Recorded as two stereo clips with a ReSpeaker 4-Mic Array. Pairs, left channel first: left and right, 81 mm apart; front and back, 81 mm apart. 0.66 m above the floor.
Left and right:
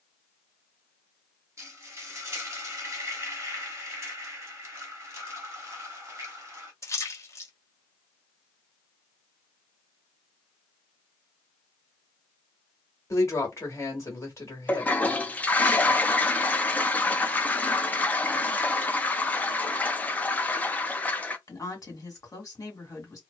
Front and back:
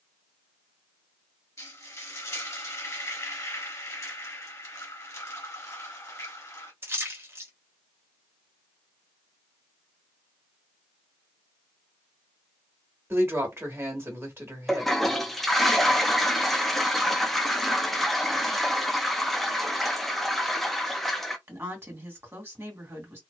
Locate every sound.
1.6 s frying: 45° right, 1.4 m
6.8 s a splash: 125° left, 0.8 m
13.1 s a woman speaking: 130° left, 1.6 m
14.7 s a toilet flushing: 80° left, 0.5 m
21.5 s a woman speaking: 125° left, 1.8 m